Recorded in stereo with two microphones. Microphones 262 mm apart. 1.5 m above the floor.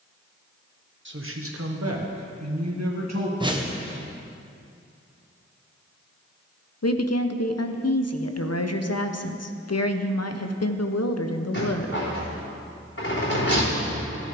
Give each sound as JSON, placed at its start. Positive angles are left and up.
{"t": 1.1, "sound": "a man speaking", "side_deg": -45, "distance_m": 1.2}
{"t": 3.4, "sound": "a whoosh", "side_deg": -15, "distance_m": 1.0}
{"t": 6.8, "sound": "a woman speaking", "side_deg": 70, "distance_m": 0.7}
{"t": 11.5, "sound": "a rattle", "side_deg": 60, "distance_m": 3.5}